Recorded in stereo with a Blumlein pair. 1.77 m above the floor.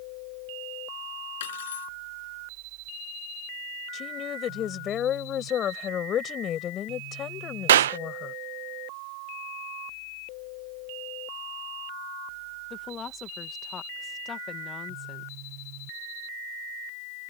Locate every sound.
1.4 s cutlery clinking: 55° left
3.9 s a woman speaking: 30° left
7.7 s a clap: 60° right
12.7 s a woman speaking: 25° left